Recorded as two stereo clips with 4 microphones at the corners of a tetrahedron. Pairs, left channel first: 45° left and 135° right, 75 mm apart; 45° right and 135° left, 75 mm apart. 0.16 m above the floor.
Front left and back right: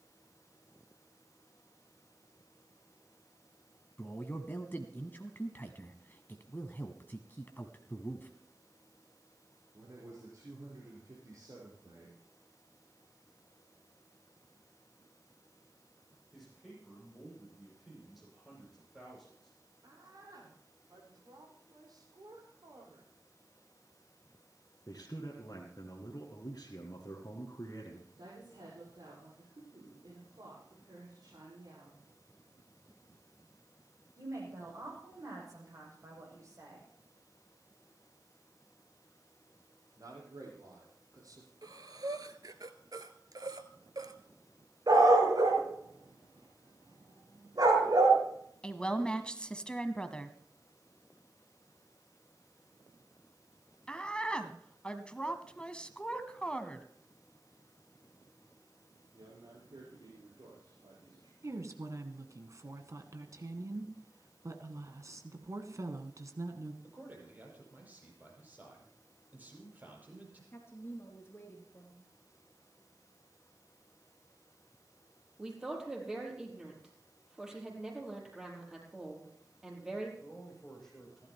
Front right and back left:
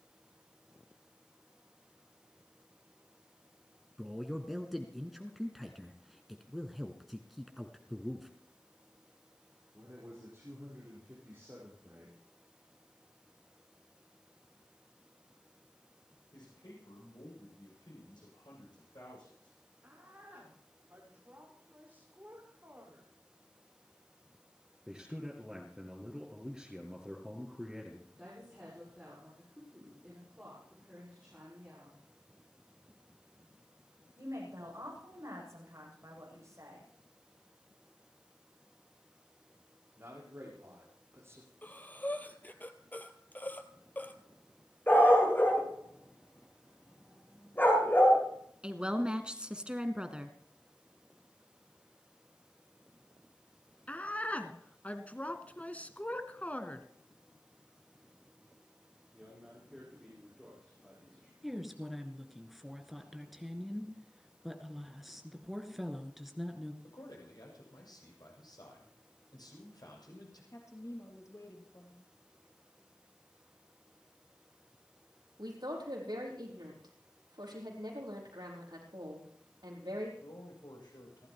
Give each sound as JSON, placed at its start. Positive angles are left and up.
{"t": 4.0, "sound": "a man speaking", "azimuth_deg": 45, "distance_m": 1.1}
{"t": 9.7, "sound": "a man speaking", "azimuth_deg": -170, "distance_m": 4.5}
{"t": 16.3, "sound": "a man speaking", "azimuth_deg": -45, "distance_m": 8.0}
{"t": 19.8, "sound": "a woman speaking", "azimuth_deg": -160, "distance_m": 7.5}
{"t": 24.9, "sound": "a man speaking", "azimuth_deg": 50, "distance_m": 2.0}
{"t": 28.2, "sound": "a woman speaking", "azimuth_deg": -150, "distance_m": 8.0}
{"t": 34.2, "sound": "a woman speaking", "azimuth_deg": 180, "distance_m": 8.5}
{"t": 40.0, "sound": "a man speaking", "azimuth_deg": -170, "distance_m": 7.0}
{"t": 41.6, "sound": "breathing", "azimuth_deg": -110, "distance_m": 1.2}
{"t": 44.9, "sound": "a dog barking", "azimuth_deg": -110, "distance_m": 7.5}
{"t": 48.6, "sound": "a woman speaking", "azimuth_deg": 90, "distance_m": 1.1}
{"t": 53.9, "sound": "a woman speaking", "azimuth_deg": -10, "distance_m": 1.1}
{"t": 59.1, "sound": "a man speaking", "azimuth_deg": -140, "distance_m": 7.0}
{"t": 61.4, "sound": "a woman speaking", "azimuth_deg": -140, "distance_m": 1.8}
{"t": 66.8, "sound": "a man speaking", "azimuth_deg": -70, "distance_m": 6.5}
{"t": 70.5, "sound": "a woman speaking", "azimuth_deg": -5, "distance_m": 3.5}
{"t": 75.4, "sound": "a woman speaking", "azimuth_deg": 145, "distance_m": 4.5}
{"t": 80.2, "sound": "a man speaking", "azimuth_deg": -40, "distance_m": 8.5}